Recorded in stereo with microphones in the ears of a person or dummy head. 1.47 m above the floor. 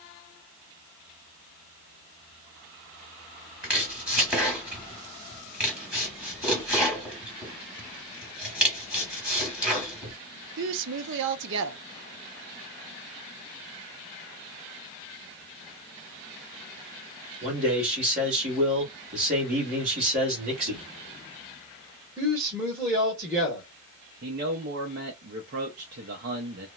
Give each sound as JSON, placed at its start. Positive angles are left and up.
{"t": 3.6, "sound": "chopping", "side_deg": -10, "distance_m": 0.9}
{"t": 10.6, "sound": "a woman speaking", "side_deg": -70, "distance_m": 0.5}
{"t": 17.4, "sound": "a man speaking", "side_deg": -40, "distance_m": 1.4}
{"t": 22.2, "sound": "a woman speaking", "side_deg": -15, "distance_m": 1.2}
{"t": 24.2, "sound": "a man speaking", "side_deg": -50, "distance_m": 0.5}